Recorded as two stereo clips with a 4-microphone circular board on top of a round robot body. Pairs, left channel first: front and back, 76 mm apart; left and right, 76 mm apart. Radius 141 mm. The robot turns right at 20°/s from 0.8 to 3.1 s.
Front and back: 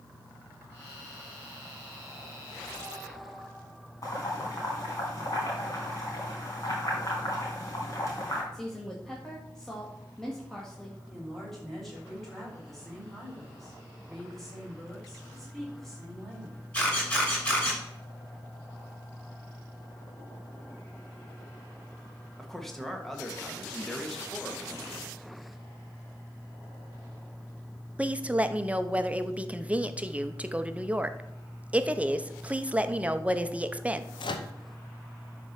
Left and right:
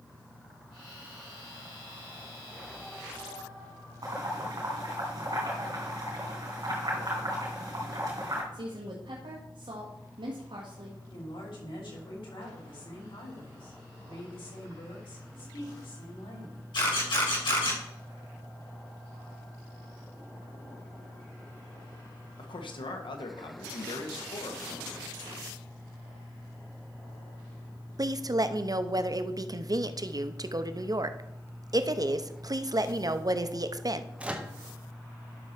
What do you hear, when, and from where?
4.0 s boiling: 45° right, 3 m
8.5 s a woman speaking: 85° right, 1.6 m
11.1 s a woman speaking: 85° left, 4 m
16.7 s a camera shutter: 75° left, 5.5 m
22.4 s a man speaking: 85° left, 1.5 m
28.0 s a woman speaking: 110° right, 0.9 m
34.2 s a microwave: 15° right, 0.7 m